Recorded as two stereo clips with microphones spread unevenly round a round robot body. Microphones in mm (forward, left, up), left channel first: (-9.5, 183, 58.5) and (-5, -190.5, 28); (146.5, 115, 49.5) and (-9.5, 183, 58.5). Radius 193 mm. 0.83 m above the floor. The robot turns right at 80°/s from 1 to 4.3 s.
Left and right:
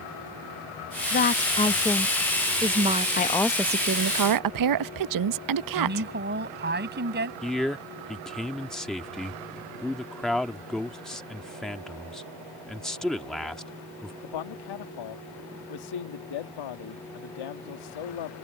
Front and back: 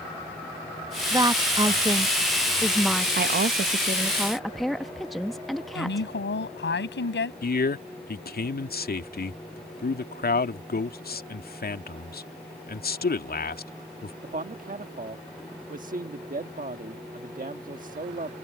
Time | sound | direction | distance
1.1 | a woman speaking | 110° left | ?
3.2 | a woman speaking | 155° left | ?
5.8 | a woman speaking | 25° right | ?
7.4 | a man speaking | straight ahead | ?
14.2 | a man speaking | 115° left | ?